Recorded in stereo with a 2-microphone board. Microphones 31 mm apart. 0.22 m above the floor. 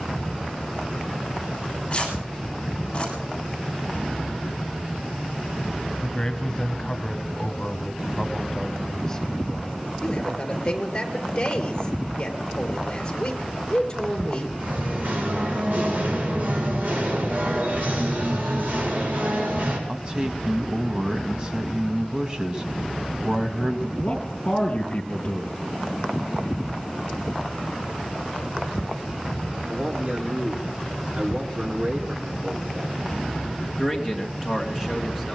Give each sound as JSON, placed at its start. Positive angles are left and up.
{"t": 1.5, "sound": "tearing paper", "side_deg": 35, "distance_m": 8.0}
{"t": 6.0, "sound": "a man speaking", "side_deg": 20, "distance_m": 1.3}
{"t": 10.0, "sound": "a man speaking", "side_deg": 30, "distance_m": 4.0}
{"t": 14.6, "sound": "singing", "side_deg": -75, "distance_m": 7.0}
{"t": 19.9, "sound": "a man speaking", "side_deg": -30, "distance_m": 1.5}
{"t": 24.0, "sound": "a man speaking", "side_deg": 40, "distance_m": 4.0}
{"t": 29.6, "sound": "a man speaking", "side_deg": -80, "distance_m": 8.5}
{"t": 33.8, "sound": "a man speaking", "side_deg": -10, "distance_m": 3.0}